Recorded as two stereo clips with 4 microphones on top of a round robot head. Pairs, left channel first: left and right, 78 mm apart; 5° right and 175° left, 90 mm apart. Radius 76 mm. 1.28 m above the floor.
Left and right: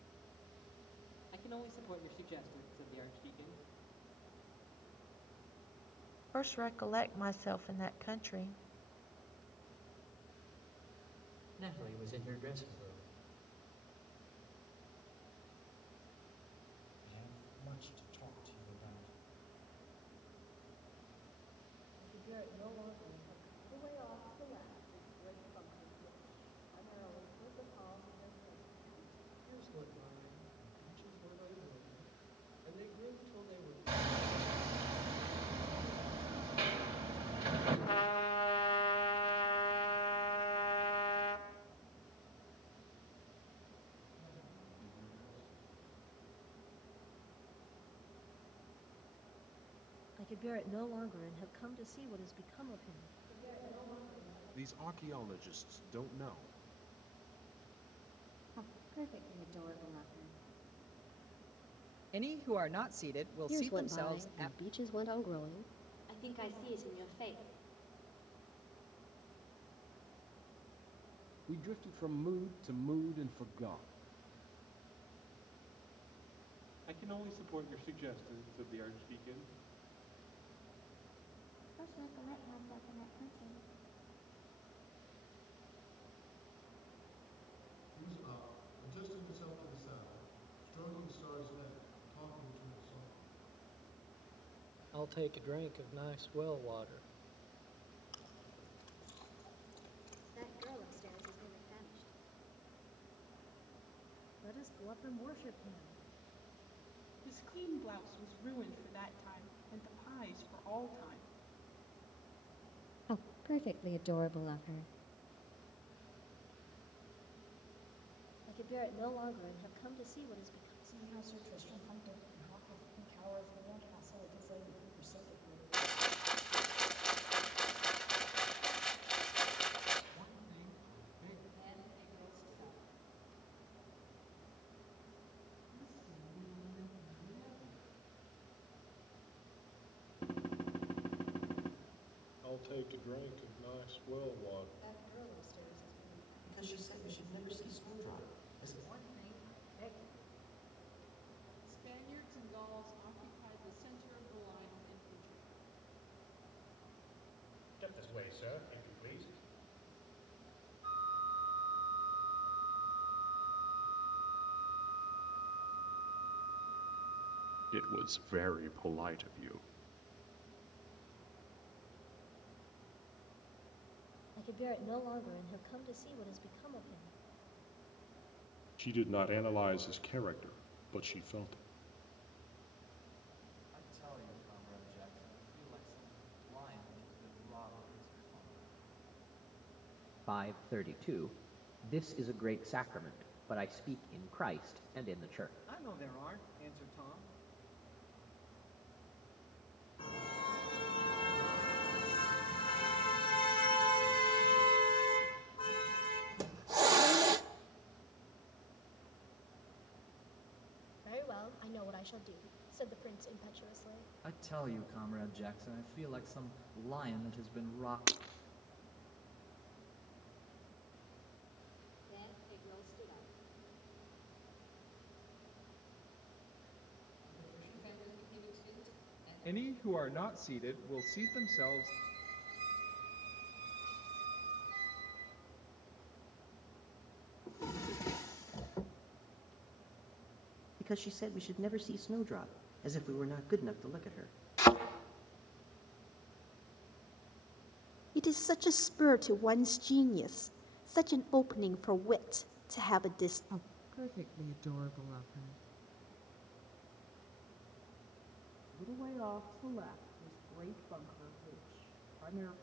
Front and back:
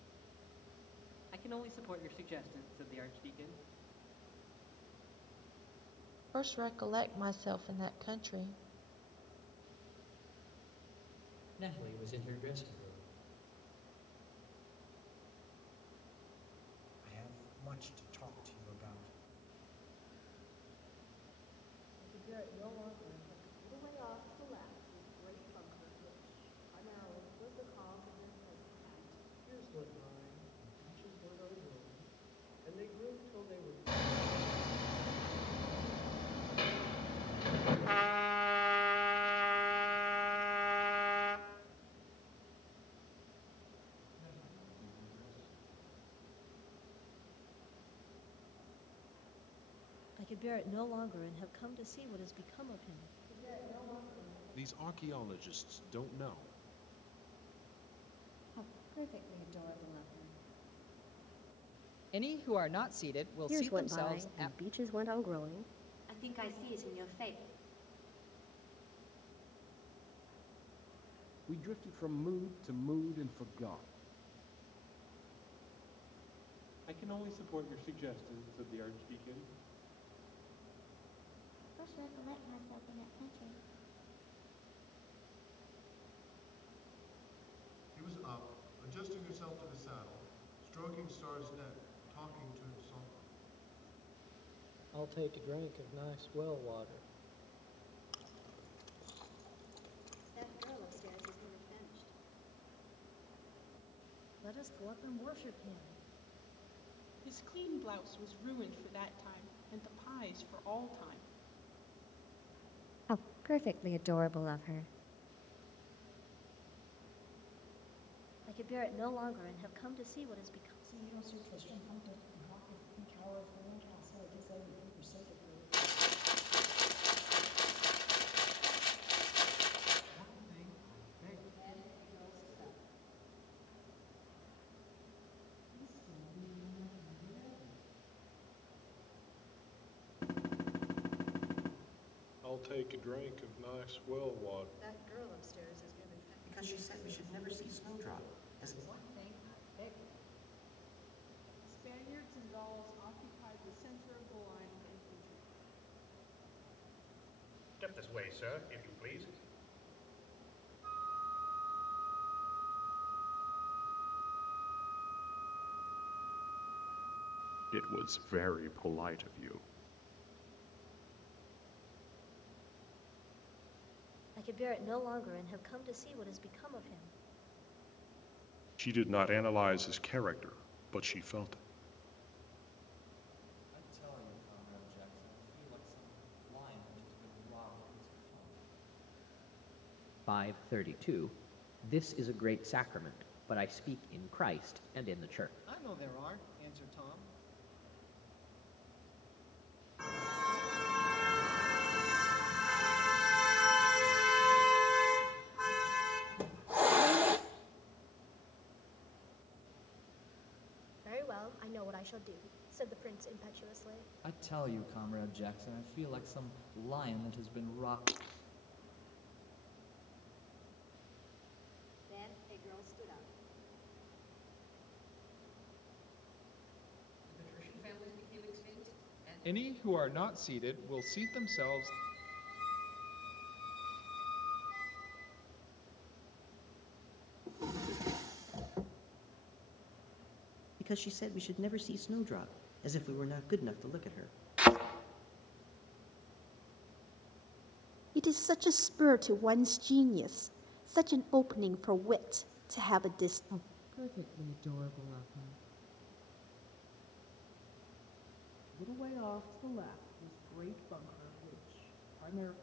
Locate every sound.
1.3 s a man speaking: 70° left, 2.5 m
6.3 s a woman speaking: 145° left, 0.8 m
11.6 s a man speaking: 30° right, 4 m
17.0 s a man speaking: 80° left, 5 m
22.0 s a woman speaking: 90° right, 2.5 m
23.6 s a woman speaking: 45° left, 4 m
29.4 s a woman speaking: 85° right, 4.5 m
33.9 s hammering: 55° right, 4 m
37.9 s a trumpet: 80° left, 2.0 m
44.2 s a man speaking: 20° left, 7 m
50.2 s a woman speaking: straight ahead, 0.9 m
53.2 s a woman speaking: 70° right, 7 m
54.5 s a man speaking: 25° right, 0.9 m
58.6 s a woman speaking: 40° right, 3.5 m
62.1 s a woman speaking: 40° right, 0.6 m
63.5 s a woman speaking: 110° left, 0.6 m
66.1 s a woman speaking: 60° left, 4 m
71.5 s a man speaking: 95° right, 0.6 m
76.9 s a man speaking: 60° right, 2.5 m
81.8 s a woman speaking: 35° left, 3.5 m
88.0 s a man speaking: 85° left, 9 m
94.9 s a man speaking: 125° right, 0.8 m
98.1 s chewing: 45° left, 3 m
100.3 s a woman speaking: 25° right, 3.5 m
104.4 s a woman speaking: 35° left, 1.7 m
107.2 s a woman speaking: 35° left, 2.5 m
113.1 s a woman speaking: 65° left, 0.6 m
118.5 s a woman speaking: 75° left, 1.9 m
120.8 s a woman speaking: 50° right, 8 m
125.7 s a rattle: 5° left, 1.0 m
130.1 s a man speaking: 90° right, 5 m
131.5 s a woman speaking: 70° right, 8 m
135.7 s a woman speaking: 10° right, 9.5 m
140.2 s a gunshot: 45° left, 1.0 m
142.4 s a man speaking: 90° left, 2 m
144.8 s a woman speaking: 80° left, 5 m
146.5 s a man speaking: 65° left, 7 m
148.8 s a man speaking: 25° left, 7 m
151.6 s a woman speaking: 70° right, 3 m
157.8 s a man speaking: 75° left, 6.5 m
160.8 s a flute: 100° right, 1.6 m
167.7 s a man speaking: 60° right, 0.8 m
174.4 s a woman speaking: 90° left, 2 m
178.8 s a man speaking: 85° left, 0.9 m
183.7 s a man speaking: 30° right, 7 m
190.3 s a man speaking: 5° right, 0.6 m
195.7 s a man speaking: 25° left, 2.5 m
200.0 s a car horn: 90° left, 9 m
206.3 s a hiss: 105° right, 0.5 m
211.1 s a woman speaking: 115° left, 1.0 m
214.2 s a man speaking: 5° left, 1.5 m
218.1 s breaking glass: 115° right, 0.9 m
222.1 s a woman speaking: 65° left, 4.5 m
227.3 s a man speaking: 75° left, 8.5 m
229.4 s a woman speaking: 30° left, 1.1 m
231.0 s a squeak: 90° right, 2.0 m
237.5 s a drawer: 130° left, 0.8 m
240.8 s a man speaking: 10° right, 1.1 m
244.6 s a thud: 110° left, 0.7 m
248.2 s a woman speaking: 130° left, 0.6 m
253.5 s a woman speaking: 130° right, 1.3 m
258.7 s a woman speaking: 30° right, 1.4 m